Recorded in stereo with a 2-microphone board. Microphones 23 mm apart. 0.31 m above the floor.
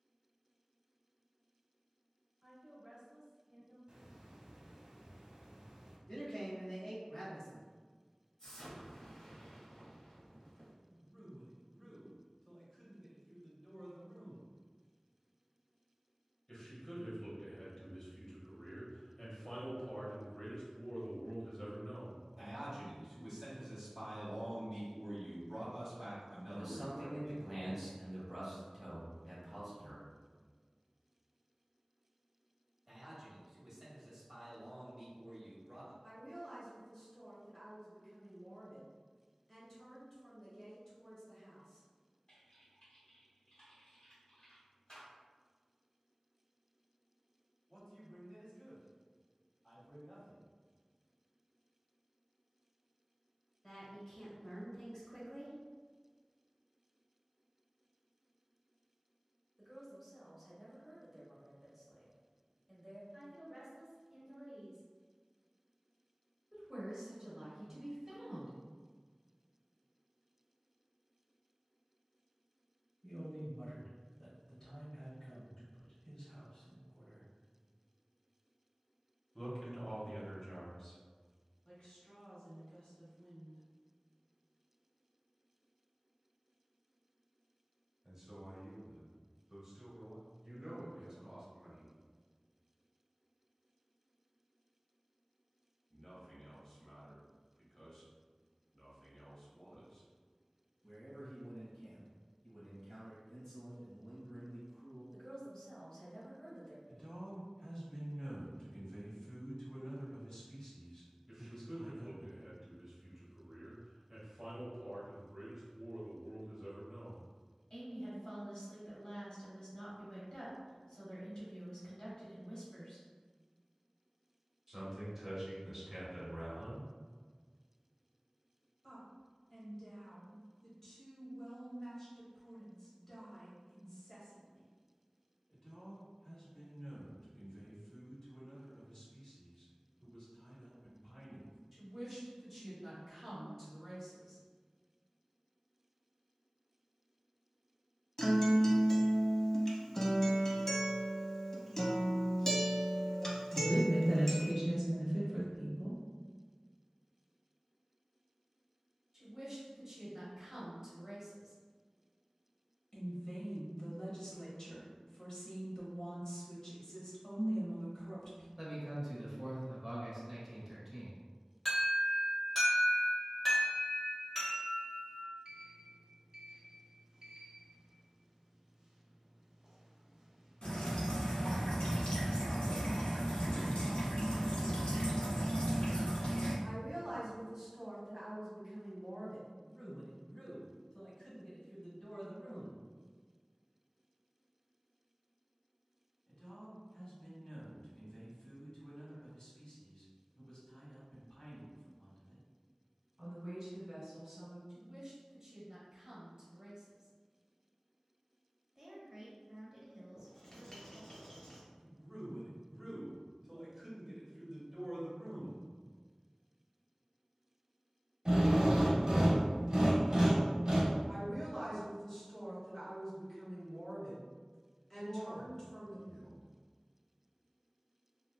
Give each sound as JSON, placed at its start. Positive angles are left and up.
{"t": 2.4, "sound": "a woman speaking", "side_deg": -35, "distance_m": 1.2}
{"t": 3.9, "sound": "a hiss", "side_deg": -50, "distance_m": 0.9}
{"t": 6.1, "sound": "a man speaking", "side_deg": 30, "distance_m": 1.0}
{"t": 8.4, "sound": "an explosion", "side_deg": 35, "distance_m": 1.3}
{"t": 10.8, "sound": "a man speaking", "side_deg": 20, "distance_m": 0.9}
{"t": 16.5, "sound": "a man speaking", "side_deg": 35, "distance_m": 1.0}
{"t": 22.4, "sound": "a man speaking", "side_deg": 10, "distance_m": 1.6}
{"t": 26.5, "sound": "a man speaking", "side_deg": -10, "distance_m": 1.2}
{"t": 32.9, "sound": "a man speaking", "side_deg": -10, "distance_m": 1.1}
{"t": 36.0, "sound": "a woman speaking", "side_deg": 30, "distance_m": 1.5}
{"t": 42.3, "sound": "typing on a keyboard", "side_deg": 50, "distance_m": 1.9}
{"t": 47.7, "sound": "a man speaking", "side_deg": 45, "distance_m": 2.0}
{"t": 53.6, "sound": "a woman speaking", "side_deg": 30, "distance_m": 1.5}
{"t": 59.6, "sound": "a woman speaking", "side_deg": -5, "distance_m": 1.0}
{"t": 63.1, "sound": "a woman speaking", "side_deg": -15, "distance_m": 1.5}
{"t": 66.5, "sound": "a woman speaking", "side_deg": -20, "distance_m": 1.1}
{"t": 73.0, "sound": "a man speaking", "side_deg": 30, "distance_m": 1.6}
{"t": 79.3, "sound": "a man speaking", "side_deg": 30, "distance_m": 1.0}
{"t": 81.7, "sound": "a woman speaking", "side_deg": 60, "distance_m": 2.0}
{"t": 88.0, "sound": "a man speaking", "side_deg": -25, "distance_m": 1.2}
{"t": 90.4, "sound": "a man speaking", "side_deg": -15, "distance_m": 1.2}
{"t": 95.9, "sound": "a man speaking", "side_deg": 30, "distance_m": 1.0}
{"t": 100.8, "sound": "a man speaking", "side_deg": 35, "distance_m": 1.9}
{"t": 105.1, "sound": "a woman speaking", "side_deg": 35, "distance_m": 1.9}
{"t": 106.9, "sound": "a man speaking", "side_deg": 40, "distance_m": 1.9}
{"t": 111.3, "sound": "a man speaking", "side_deg": -30, "distance_m": 1.5}
{"t": 117.7, "sound": "a woman speaking", "side_deg": 40, "distance_m": 1.3}
{"t": 124.7, "sound": "a man speaking", "side_deg": -15, "distance_m": 1.2}
{"t": 128.8, "sound": "a woman speaking", "side_deg": 20, "distance_m": 1.2}
{"t": 135.5, "sound": "a man speaking", "side_deg": 35, "distance_m": 1.8}
{"t": 141.7, "sound": "a woman speaking", "side_deg": 5, "distance_m": 1.5}
{"t": 148.2, "sound": "a guitar", "side_deg": 20, "distance_m": 0.5}
{"t": 153.5, "sound": "a woman speaking", "side_deg": 5, "distance_m": 0.9}
{"t": 159.1, "sound": "a woman speaking", "side_deg": -20, "distance_m": 1.4}
{"t": 162.9, "sound": "a woman speaking", "side_deg": 35, "distance_m": 1.0}
{"t": 168.6, "sound": "a man speaking", "side_deg": -20, "distance_m": 0.9}
{"t": 171.7, "sound": "an alarm", "side_deg": 15, "distance_m": 1.6}
{"t": 175.4, "sound": "a sliding door", "side_deg": -35, "distance_m": 0.6}
{"t": 180.6, "sound": "dripping", "side_deg": 75, "distance_m": 1.1}
{"t": 186.6, "sound": "a woman speaking", "side_deg": -30, "distance_m": 1.4}
{"t": 189.5, "sound": "a man speaking", "side_deg": 65, "distance_m": 1.9}
{"t": 196.3, "sound": "a man speaking", "side_deg": 50, "distance_m": 1.8}
{"t": 203.2, "sound": "a woman speaking", "side_deg": -25, "distance_m": 1.7}
{"t": 204.7, "sound": "a woman speaking", "side_deg": -35, "distance_m": 1.2}
{"t": 208.8, "sound": "a woman speaking", "side_deg": -30, "distance_m": 1.0}
{"t": 210.2, "sound": "writing", "side_deg": 30, "distance_m": 0.9}
{"t": 211.8, "sound": "a man speaking", "side_deg": -15, "distance_m": 1.5}
{"t": 218.2, "sound": "a drill", "side_deg": -40, "distance_m": 0.9}
{"t": 221.1, "sound": "a woman speaking", "side_deg": 20, "distance_m": 1.5}
{"t": 224.9, "sound": "a man speaking", "side_deg": 15, "distance_m": 1.1}